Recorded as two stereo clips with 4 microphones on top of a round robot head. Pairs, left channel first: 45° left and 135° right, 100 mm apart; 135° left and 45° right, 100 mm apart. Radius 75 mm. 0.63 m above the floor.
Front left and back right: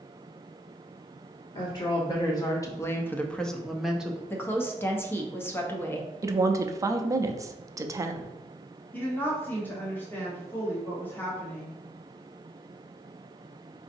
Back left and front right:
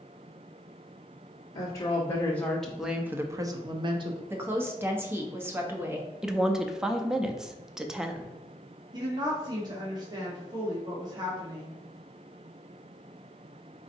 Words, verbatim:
After all, bettors aren't to blame for the present lamentable... The close, dense heat was swept away. It wanted five minutes to ten. He did not seem to understand fully what was happening.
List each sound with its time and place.
1.6 s a woman speaking: 85° left, 1.2 m; by 4.2 s 55° right, 1.1 m
4.3 s a woman speaking: straight ahead, 1.0 m
6.2 s a woman speaking: 125° right, 0.6 m
8.9 s a woman speaking: 20° right, 1.3 m